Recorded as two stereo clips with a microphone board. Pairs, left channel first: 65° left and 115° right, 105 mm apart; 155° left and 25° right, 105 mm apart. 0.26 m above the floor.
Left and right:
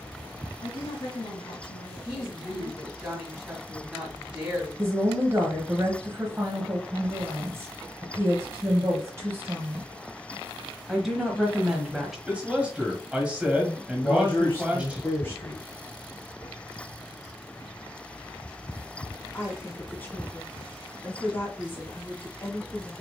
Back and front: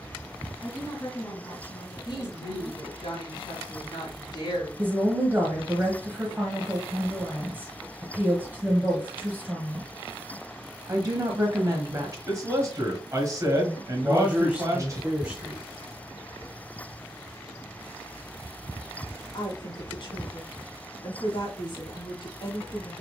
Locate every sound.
0.6 s a woman speaking: 100° left, 3 m
2.0 s a woman speaking: 175° left, 2 m
4.8 s a woman speaking: 80° right, 1.0 m
10.9 s a woman speaking: 25° right, 1.0 m
12.3 s a man speaking: 40° right, 1.7 m
14.0 s a man speaking: 45° left, 1.3 m
19.3 s a woman speaking: 135° left, 1.9 m